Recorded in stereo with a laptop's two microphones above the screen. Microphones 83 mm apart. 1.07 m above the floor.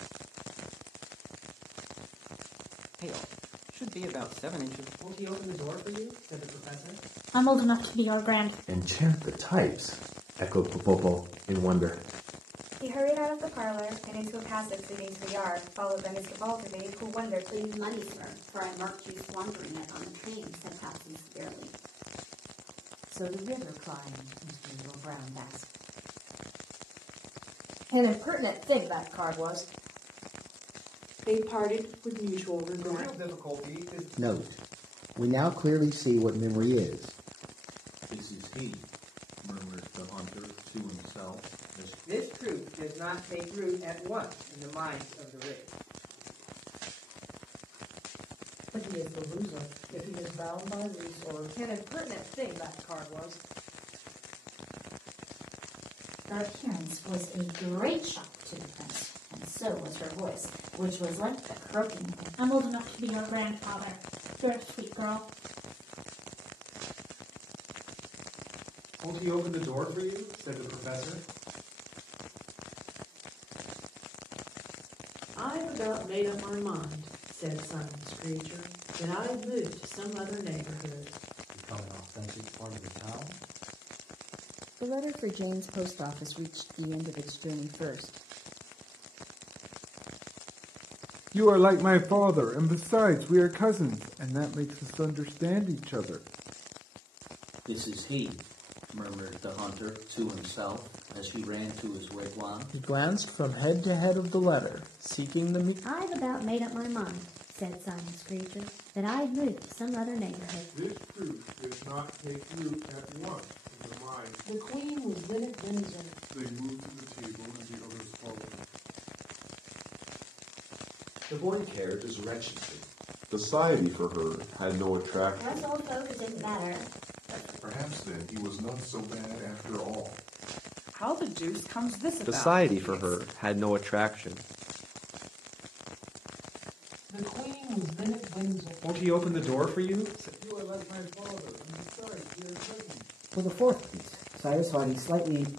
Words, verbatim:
Hey, should be about seven inches. Won't he open the door for you? Said the professor. I'm old enough to be your grand. Enchant the types, echoed Popopo in wonder. He hurried out of the parlor and into a passage leading to the yard, followed by Mister Balderby, who wondered. Please money, sir, for I marked you squandering it on the train, said Patsy severely. So the river climbed, Mister Little Brown asked. An impertinent thing that card was. They parted with mutual regret. The real difficulty is... Note, we now clearly see what memory is. This is he, murmured the hunter to himself. This truth does not take root at once in the minds of the rich. But he is the loser, if he is bound by resource. An impertinent thing that card was. Her appearance was a great shock to the prince, and so was her voice, which was like the croaking. I'm old enough to be your grandfather. You're a sweet girl. Won't he open the door for you? Said the professor. I've about made up my mind, said Simon Screecher, that I'd move to some other neighborhood. You coming off Century part of the town? The letter for Jane's post office reached the end of its journey first. You are like my father, and besides, we are cousins, and that makes us understand each other. This is he, murmured the hunter to himself as he ran to his wigwam. He glanced from head to head of the letter, seeking the... Me- I've about made up my mind, said Simon Screecher, that I'd move to some other neighborhood. This truth does not take root at once in the mind. The queen was Linnet Venison. They moved to the table and the others followed. The boy cared as wretchedly. Society for her had no attraction. Perhaps old folk didn't matter. Perhaps then he was not so bad after all. How the deuce comes this about? Society for her had no attraction. The queen was Linnet Venison. Won't he open the door for you? You are like my father, and besides, we are cousins. For the fourth piece, Cyrus, finding slightly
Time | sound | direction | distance
3.0 | a man speaking | 10° right (ahead or behind) | 1.7 m
5.0 | a man speaking | 60° right (ahead or behind) | 3 m
7.3 | a woman speaking | 55° left (ahead or behind) | 0.8 m
8.7 | a man speaking | 35° right (ahead or behind) | 0.9 m
12.8 | a woman speaking | 30° right (ahead or behind) | 5.5 m
17.5 | a woman speaking | 50° right (ahead or behind) | 4 m
23.1 | a woman speaking | 40° right (ahead or behind) | 1.2 m
27.9 | a woman speaking | 55° right (ahead or behind) | 1.9 m
31.3 | a woman speaking | 15° left (ahead or behind) | 2.5 m
32.8 | a man speaking | 35° right (ahead or behind) | 4.5 m
34.2 | a man speaking | 50° right (ahead or behind) | 0.7 m
38.1 | a man speaking | 50° left (ahead or behind) | 1.3 m
42.1 | a man speaking | 30° right (ahead or behind) | 3 m
48.7 | a woman speaking | 15° left (ahead or behind) | 2 m
51.6 | a woman speaking | 10° left (ahead or behind) | 2.0 m
56.3 | a woman speaking | 30° right (ahead or behind) | 4 m
62.4 | a woman speaking | 75° right (ahead or behind) | 1.9 m
69.0 | a man speaking | 60° right (ahead or behind) | 4 m
75.3 | a woman speaking | 10° right (ahead or behind) | 2.5 m
81.5 | a man speaking | 40° right (ahead or behind) | 3.5 m
84.8 | a woman speaking | 50° right (ahead or behind) | 0.8 m
91.3 | a man speaking | 25° right (ahead or behind) | 0.7 m
97.7 | a man speaking | 60° right (ahead or behind) | 2.5 m
102.7 | a man speaking | 55° left (ahead or behind) | 0.6 m
105.8 | a woman speaking | centre (ahead or behind) | 0.9 m
110.7 | a man speaking | 65° right (ahead or behind) | 3 m
114.5 | a woman speaking | 85° left | 2.5 m
116.3 | a man speaking | 20° right (ahead or behind) | 3 m
121.3 | a man speaking | 55° right (ahead or behind) | 3.5 m
123.3 | a man speaking | 70° right (ahead or behind) | 1.5 m
125.4 | a woman speaking | 65° right (ahead or behind) | 4.5 m
127.6 | a man speaking | 25° right (ahead or behind) | 5.5 m
130.9 | a woman speaking | 20° left (ahead or behind) | 1.8 m
132.3 | a man speaking | 10° right (ahead or behind) | 0.6 m
137.1 | a woman speaking | 25° right (ahead or behind) | 6 m
138.8 | a man speaking | 10° left (ahead or behind) | 1.4 m
140.4 | a man speaking | 85° right | 3 m
143.4 | a man speaking | 40° right (ahead or behind) | 0.7 m